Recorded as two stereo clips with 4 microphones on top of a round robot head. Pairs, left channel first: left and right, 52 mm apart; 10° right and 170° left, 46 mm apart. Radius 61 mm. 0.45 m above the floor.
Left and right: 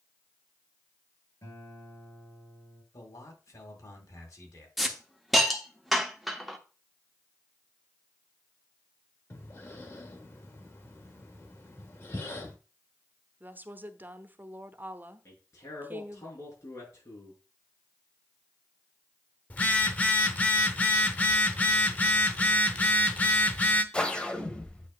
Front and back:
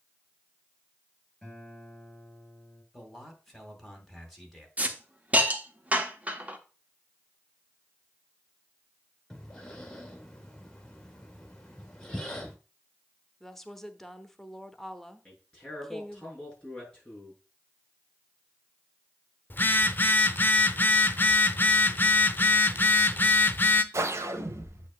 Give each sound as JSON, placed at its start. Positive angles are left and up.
{"t": 1.4, "sound": "a guitar", "azimuth_deg": 80, "distance_m": 6.5}
{"t": 2.9, "sound": "a man speaking", "azimuth_deg": 80, "distance_m": 2.5}
{"t": 4.8, "sound": "a hiss", "azimuth_deg": 180, "distance_m": 1.2}
{"t": 9.3, "sound": "breathing", "azimuth_deg": 65, "distance_m": 1.8}
{"t": 13.4, "sound": "a woman speaking", "azimuth_deg": -85, "distance_m": 0.8}
{"t": 15.2, "sound": "a man speaking", "azimuth_deg": 60, "distance_m": 5.5}
{"t": 19.5, "sound": "a phone buzzing", "azimuth_deg": 35, "distance_m": 0.7}
{"t": 23.9, "sound": "a whoosh", "azimuth_deg": 160, "distance_m": 1.1}